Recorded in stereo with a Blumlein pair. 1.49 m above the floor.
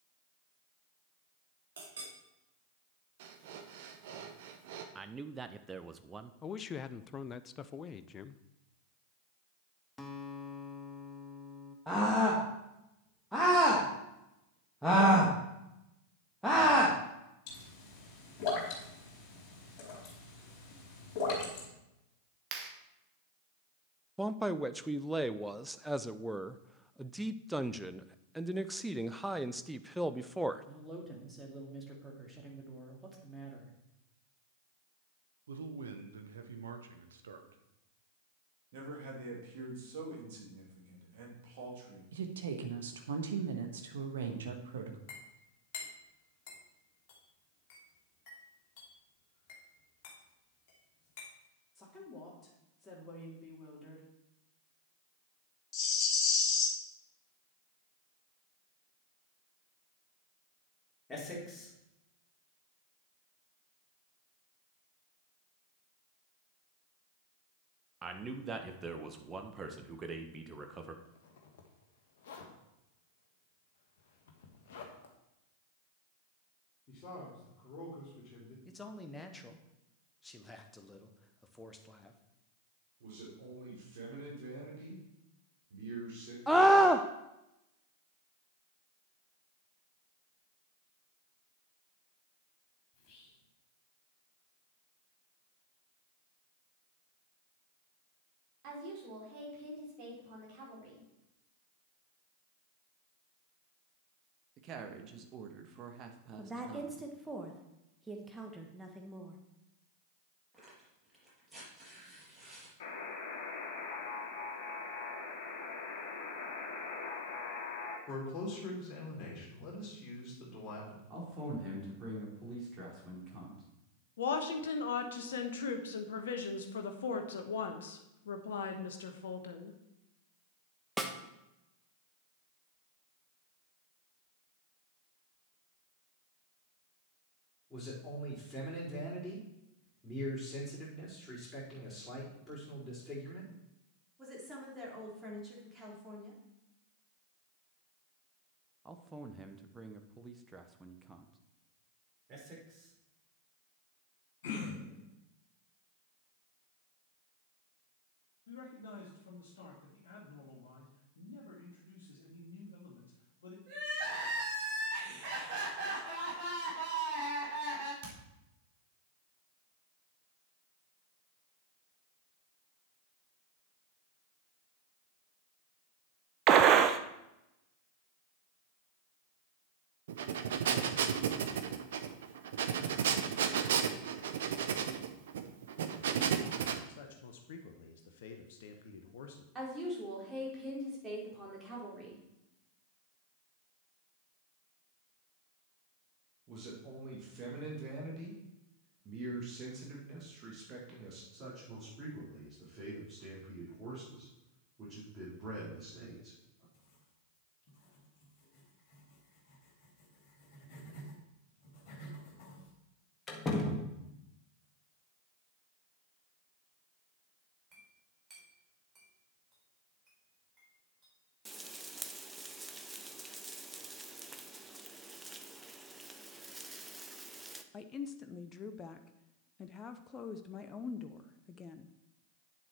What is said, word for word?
I knew that if there was one... I wish you hadn't thrown that stuff away, Jim. Ah! Ah! Ah! Ah! The swamp by which we lay was, as it were, a deep dungeon, and an exceeding high and steep hill before it. Lowton, said little Mister Perker, shutting the door. What's the matter? Little wind and heavy marching at start. Never had they appeared so insignificant and paltry. It had taken us twenty minutes to arrange our protocol. Sucking what? Said William, bewildered. Essex. I knew that if there was one person who could aid me to recover... Besides, the Carocus which had been... It's only natural. She laughed a little, a forced laugh. Was it only feminine vanity? Mere sin... Ah! As usual, Hay pinned his faith upon the cavalry. The carriage is ordered for half past From that nine. instant forth, he encountered nothing more. For a closer examination, let us use the dilapidated. I'll phone him to bring a police dress when he comes. Washington ought to send troops and provisions for the forts at once, replied Mister Fulton. Was it only feminine vanity? Mere sensitiveness respecting a slight personal disfigurement? Was it some of their old furniture from California? I'll phone him to bring a police dress when he comes. Essex. We recognized from the start that the abnormal mind never introduces any new elements, but it... frequently is the fate of stampeded horses. As usual, Hay pinned his faith upon the cavalry. Was it only feminine vanity? Mere sensitiveness respecting us? Such most frequently is the fate of stampeded horses, which have been bred in the States. I instantly drew back and half closed my own door again.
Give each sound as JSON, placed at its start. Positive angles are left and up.
{"t": 1.8, "sound": "a clink", "azimuth_deg": -65, "distance_m": 2.5}
{"t": 3.2, "sound": "breathing", "azimuth_deg": -55, "distance_m": 1.0}
{"t": 5.0, "sound": "a man speaking", "azimuth_deg": -15, "distance_m": 0.5}
{"t": 6.4, "sound": "a man speaking", "azimuth_deg": 25, "distance_m": 0.6}
{"t": 10.0, "sound": "a guitar", "azimuth_deg": 10, "distance_m": 1.0}
{"t": 11.9, "sound": "a scream", "azimuth_deg": 0, "distance_m": 1.9}
{"t": 17.5, "sound": "a pop", "azimuth_deg": 35, "distance_m": 4.5}
{"t": 22.5, "sound": "a clap", "azimuth_deg": -35, "distance_m": 1.6}
{"t": 24.2, "sound": "a man speaking", "azimuth_deg": 0, "distance_m": 0.5}
{"t": 30.6, "sound": "a man speaking", "azimuth_deg": -5, "distance_m": 2.5}
{"t": 35.5, "sound": "a man speaking", "azimuth_deg": -70, "distance_m": 1.1}
{"t": 38.7, "sound": "a man speaking", "azimuth_deg": -55, "distance_m": 3.0}
{"t": 42.1, "sound": "a woman speaking", "azimuth_deg": -65, "distance_m": 1.3}
{"t": 45.1, "sound": "a clink", "azimuth_deg": 45, "distance_m": 2.5}
{"t": 51.8, "sound": "a woman speaking", "azimuth_deg": 10, "distance_m": 4.0}
{"t": 55.7, "sound": "a rattle", "azimuth_deg": 35, "distance_m": 2.0}
{"t": 61.1, "sound": "a man speaking", "azimuth_deg": 15, "distance_m": 4.0}
{"t": 68.0, "sound": "a man speaking", "azimuth_deg": -20, "distance_m": 1.3}
{"t": 71.0, "sound": "a zipper", "azimuth_deg": 55, "distance_m": 1.5}
{"t": 76.9, "sound": "a man speaking", "azimuth_deg": 35, "distance_m": 3.5}
{"t": 78.7, "sound": "a man speaking", "azimuth_deg": 10, "distance_m": 1.2}
{"t": 83.0, "sound": "a man speaking", "azimuth_deg": -55, "distance_m": 3.5}
{"t": 86.5, "sound": "a scream", "azimuth_deg": 0, "distance_m": 0.6}
{"t": 92.9, "sound": "whispering", "azimuth_deg": 35, "distance_m": 4.5}
{"t": 98.6, "sound": "a woman speaking", "azimuth_deg": -45, "distance_m": 5.0}
{"t": 104.6, "sound": "a woman speaking", "azimuth_deg": -35, "distance_m": 1.4}
{"t": 106.4, "sound": "a woman speaking", "azimuth_deg": -10, "distance_m": 1.4}
{"t": 110.5, "sound": "tearing paper", "azimuth_deg": -15, "distance_m": 5.5}
{"t": 112.8, "sound": "a buzzer", "azimuth_deg": 55, "distance_m": 3.0}
{"t": 118.1, "sound": "a man speaking", "azimuth_deg": 35, "distance_m": 4.0}
{"t": 121.1, "sound": "a man speaking", "azimuth_deg": -30, "distance_m": 5.0}
{"t": 124.2, "sound": "a woman speaking", "azimuth_deg": 65, "distance_m": 1.2}
{"t": 131.0, "sound": "a snare drum", "azimuth_deg": -5, "distance_m": 1.2}
{"t": 137.7, "sound": "a man speaking", "azimuth_deg": 5, "distance_m": 4.5}
{"t": 144.2, "sound": "a woman speaking", "azimuth_deg": -10, "distance_m": 4.0}
{"t": 148.8, "sound": "a man speaking", "azimuth_deg": -10, "distance_m": 1.1}
{"t": 152.3, "sound": "a man speaking", "azimuth_deg": -30, "distance_m": 5.0}
{"t": 154.4, "sound": "throat clearing", "azimuth_deg": 60, "distance_m": 3.5}
{"t": 158.5, "sound": "a man speaking", "azimuth_deg": 55, "distance_m": 2.5}
{"t": 163.7, "sound": "crying", "azimuth_deg": -45, "distance_m": 4.0}
{"t": 168.0, "sound": "hammering", "azimuth_deg": -60, "distance_m": 2.5}
{"t": 176.5, "sound": "a gunshot", "azimuth_deg": -35, "distance_m": 0.8}
{"t": 180.1, "sound": "breathing", "azimuth_deg": -60, "distance_m": 0.8}
{"t": 186.9, "sound": "a man speaking", "azimuth_deg": 55, "distance_m": 1.0}
{"t": 189.6, "sound": "a woman speaking", "azimuth_deg": -15, "distance_m": 4.5}
{"t": 196.5, "sound": "a man speaking", "azimuth_deg": -30, "distance_m": 2.5}
{"t": 201.3, "sound": "a man speaking", "azimuth_deg": -25, "distance_m": 4.5}
{"t": 206.7, "sound": "writing", "azimuth_deg": 40, "distance_m": 3.5}
{"t": 213.3, "sound": "a door slam", "azimuth_deg": 20, "distance_m": 1.7}
{"t": 217.7, "sound": "a clink", "azimuth_deg": -20, "distance_m": 4.0}
{"t": 221.4, "sound": "frying", "azimuth_deg": -5, "distance_m": 0.8}
{"t": 227.7, "sound": "a woman speaking", "azimuth_deg": 25, "distance_m": 0.7}